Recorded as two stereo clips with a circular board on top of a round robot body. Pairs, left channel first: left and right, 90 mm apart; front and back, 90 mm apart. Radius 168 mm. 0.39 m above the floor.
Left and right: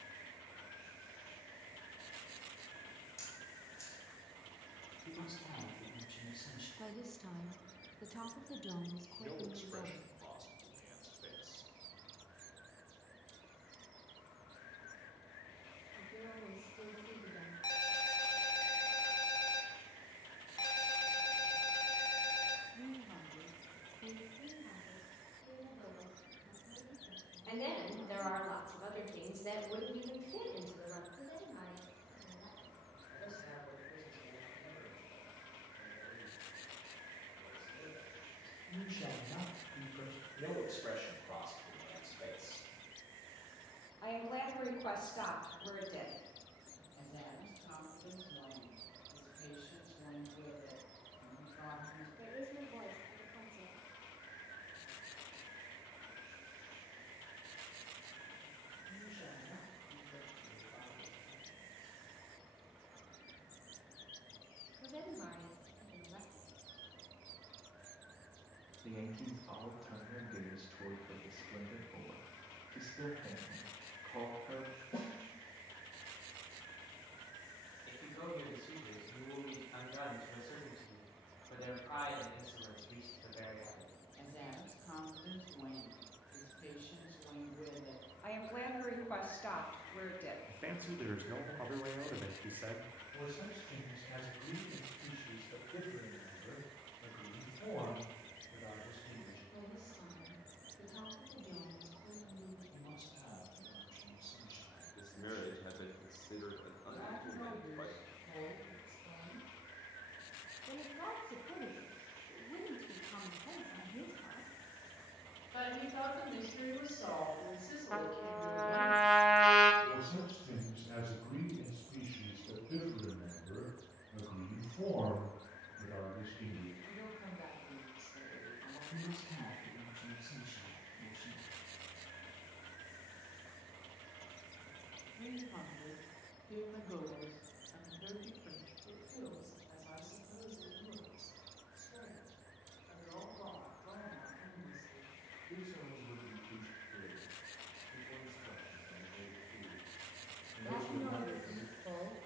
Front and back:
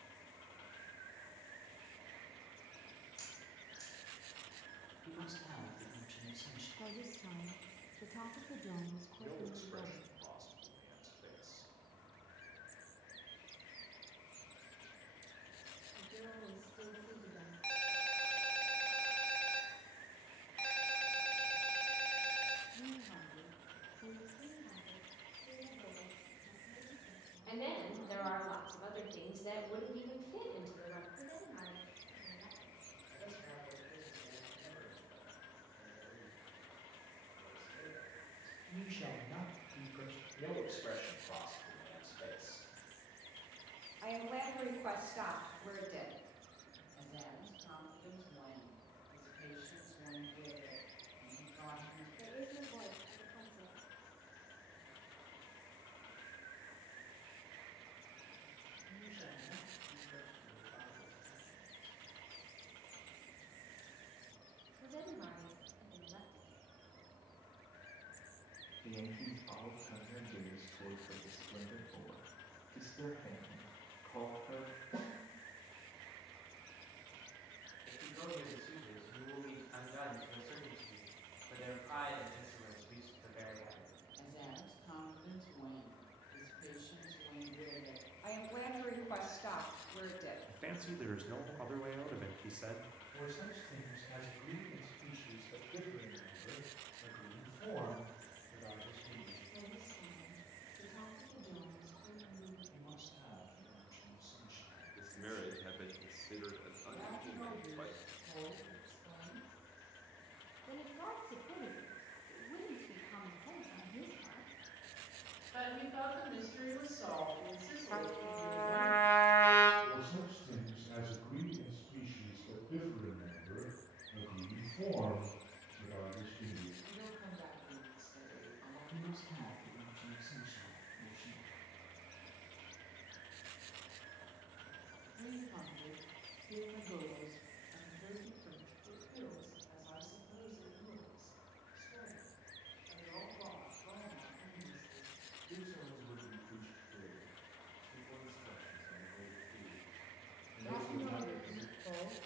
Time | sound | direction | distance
3.2 | a camera shutter | 40° left | 1.6 m
5.0 | a man speaking | 90° left | 2 m
6.8 | a woman speaking | 5° left | 0.8 m
9.2 | a man speaking | 170° right | 1.2 m
16.0 | a woman speaking | 80° left | 1.8 m
17.6 | a ringtone | 75° left | 0.8 m
22.7 | a woman speaking | 25° right | 0.9 m
24.3 | a woman speaking | 20° left | 2.5 m
27.5 | a woman speaking | 40° left | 2 m
31.1 | a woman speaking | 70° left | 2 m
33.1 | a man speaking | 100° left | 2.5 m
38.7 | a man speaking | 80° left | 1.9 m
40.4 | a man speaking | 40° left | 1.8 m
44.0 | a woman speaking | 110° left | 1.8 m
46.9 | a woman speaking | 85° left | 3 m
52.2 | a woman speaking | 55° right | 1.4 m
58.9 | a man speaking | 110° left | 3 m
64.8 | a woman speaking | 170° left | 1.4 m
68.8 | a man speaking | straight ahead | 1.3 m
74.9 | a snare drum | 50° left | 3 m
77.9 | a man speaking | 80° left | 3 m
84.2 | a woman speaking | 20° left | 1.6 m
88.2 | a woman speaking | 25° left | 1.4 m
90.5 | a man speaking | 120° right | 1.0 m
93.1 | a man speaking | 50° left | 2.5 m
99.5 | a woman speaking | 45° left | 2.5 m
102.7 | a man speaking | 50° left | 3 m
105.0 | a man speaking | 100° left | 1.1 m
106.9 | a woman speaking | 95° left | 3 m
110.7 | a woman speaking | 35° left | 1.3 m
115.5 | a woman speaking | 100° left | 2.5 m
117.9 | a trumpet | 5° right | 0.9 m
119.8 | a man speaking | 25° left | 2.5 m
126.8 | a woman speaking | 130° left | 1.8 m
128.9 | a man speaking | 35° left | 3 m
135.2 | a woman speaking | 155° left | 1.1 m
138.8 | a woman speaking | 40° left | 2 m
145.5 | a man speaking | 50° left | 2.5 m
150.6 | a woman speaking | 20° right | 1.4 m